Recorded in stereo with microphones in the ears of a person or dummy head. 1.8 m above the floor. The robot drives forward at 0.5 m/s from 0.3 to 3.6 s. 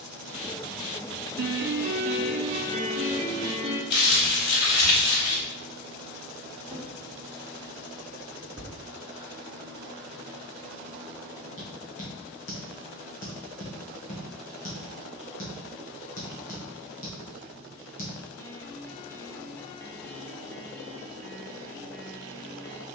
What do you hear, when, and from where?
1.4 s a piano: 60° right (ahead or behind), 1.1 m; by 3.8 s 30° right (ahead or behind), 1.9 m
3.9 s crumpling: 60° left (ahead or behind), 3 m
6.7 s a drawer: 15° right (ahead or behind), 2.5 m
11.6 s tapping: 45° left (ahead or behind), 2 m
18.4 s a piano: 10° left (ahead or behind), 1.1 m